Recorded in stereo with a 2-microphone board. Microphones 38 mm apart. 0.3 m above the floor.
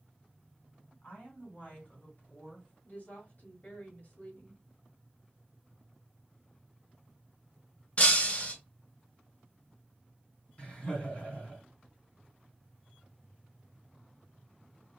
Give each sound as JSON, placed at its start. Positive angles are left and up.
{"t": 1.0, "sound": "a woman speaking", "side_deg": 35, "distance_m": 2.0}
{"t": 2.8, "sound": "a woman speaking", "side_deg": 40, "distance_m": 1.3}
{"t": 8.0, "sound": "breaking glass", "side_deg": 30, "distance_m": 0.8}
{"t": 10.6, "sound": "laughter", "side_deg": 25, "distance_m": 2.0}